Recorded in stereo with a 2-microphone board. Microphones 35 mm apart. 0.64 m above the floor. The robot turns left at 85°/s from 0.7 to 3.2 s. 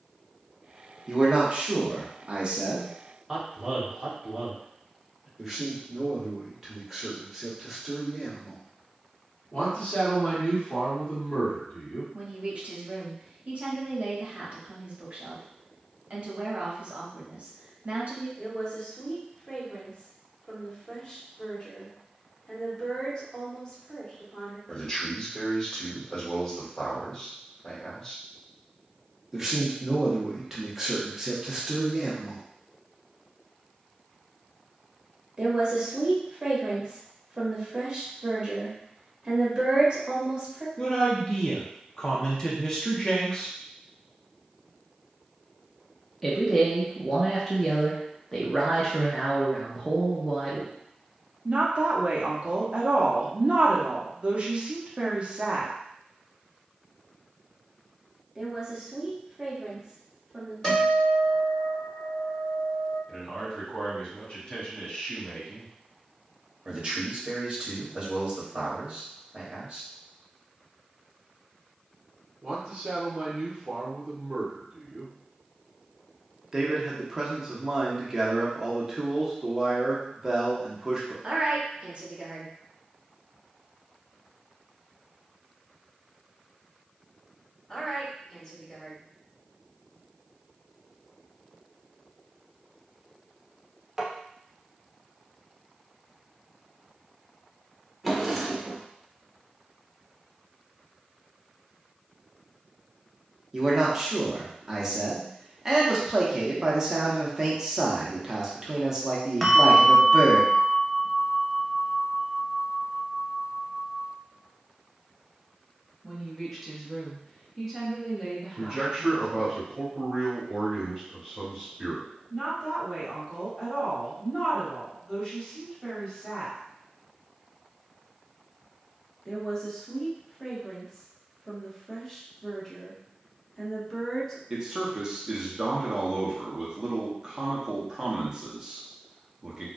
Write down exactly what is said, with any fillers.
You are not sure, I said. Hot blood, hot blood. There seems no other way to make certain except to stir the animal. Want to saddle my new farm with a murder, do you? When he reached his room, he tenderly laid the hat upon his bookshelf, and to wear off his awkwardness, mounted his... There was a sweet fragrance from the fresh verdure, and the birds almost perched upon her... Are the trees fairies too, as well as the flowers? I asked. There seems no other way to make certain except to stir the animal. There was a sweet fragrance from the fresh verdure, and the birds almost perched... Good idea, commented Mister Jenks. Every day, one after the other, they ride for an hour round the whole wide world. Not that way, Uncle, at all, not at all, though she seemed very sad. There was a sweet fragrance from the... In an art requiring as much attention as shoemaking. Are the trees fairies too, as well as the flowers? I asked. Want to saddle my new farm with a murder, do you? David had the presence of mind to gather up all the tools, the wire, bell, and push button. All right, answered the guard. All right, answered the guard. You are not sure, I said, and was placated by the sound of a faint sigh that passed between us like the flight of a bird. When he reached his room, he tenderly laid the hat... Conjecture about the corporeal organs of some spirit. Not that way, Uncle, at all, not at all, though she seemed very sad. There was a sweet fragrance from the fresh verdure, and the birds... Its surface is dotted all over with little conical prominences, looking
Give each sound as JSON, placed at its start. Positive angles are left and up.
{"t": 1.1, "sound": "a man speaking", "azimuth_deg": -20, "distance_m": 0.8}
{"t": 3.3, "sound": "a man speaking", "side_deg": -25, "distance_m": 1.6}
{"t": 5.4, "sound": "a man speaking", "side_deg": -5, "distance_m": 1.2}
{"t": 9.5, "sound": "a man speaking", "side_deg": 25, "distance_m": 1.2}
{"t": 12.1, "sound": "a woman speaking", "side_deg": -45, "distance_m": 1.1}
{"t": 18.4, "sound": "a woman speaking", "side_deg": 15, "distance_m": 1.8}
{"t": 24.7, "sound": "a man speaking", "side_deg": 15, "distance_m": 1.5}
{"t": 29.3, "sound": "a man speaking", "side_deg": -10, "distance_m": 0.9}
{"t": 35.4, "sound": "a woman speaking", "side_deg": -20, "distance_m": 1.2}
{"t": 40.8, "sound": "a man speaking", "side_deg": 20, "distance_m": 0.6}
{"t": 46.2, "sound": "a man speaking", "side_deg": 5, "distance_m": 0.7}
{"t": 51.5, "sound": "a woman speaking", "side_deg": -35, "distance_m": 0.7}
{"t": 58.4, "sound": "a woman speaking", "side_deg": -20, "distance_m": 1.1}
{"t": 60.6, "sound": "a guitar", "side_deg": 15, "distance_m": 1.8}
{"t": 63.1, "sound": "a man speaking", "side_deg": 30, "distance_m": 1.6}
{"t": 66.7, "sound": "a man speaking", "side_deg": -35, "distance_m": 1.0}
{"t": 72.4, "sound": "a man speaking", "side_deg": -40, "distance_m": 0.8}
{"t": 76.5, "sound": "a man speaking", "side_deg": -10, "distance_m": 0.9}
{"t": 81.2, "sound": "a woman speaking", "side_deg": -35, "distance_m": 0.9}
{"t": 87.7, "sound": "a woman speaking", "side_deg": 10, "distance_m": 1.9}
{"t": 94.0, "sound": "tapping", "side_deg": -15, "distance_m": 0.8}
{"t": 98.0, "sound": "a drawer", "side_deg": -5, "distance_m": 0.7}
{"t": 103.5, "sound": "a man speaking", "side_deg": -15, "distance_m": 0.9}
{"t": 109.4, "sound": "a bell", "side_deg": -5, "distance_m": 0.5}
{"t": 116.0, "sound": "a woman speaking", "side_deg": 10, "distance_m": 0.8}
{"t": 118.6, "sound": "a man speaking", "side_deg": -30, "distance_m": 1.4}
{"t": 122.3, "sound": "a woman speaking", "side_deg": 30, "distance_m": 1.6}
{"t": 129.2, "sound": "a woman speaking", "side_deg": 15, "distance_m": 0.8}
{"t": 134.5, "sound": "a man speaking", "side_deg": -20, "distance_m": 0.7}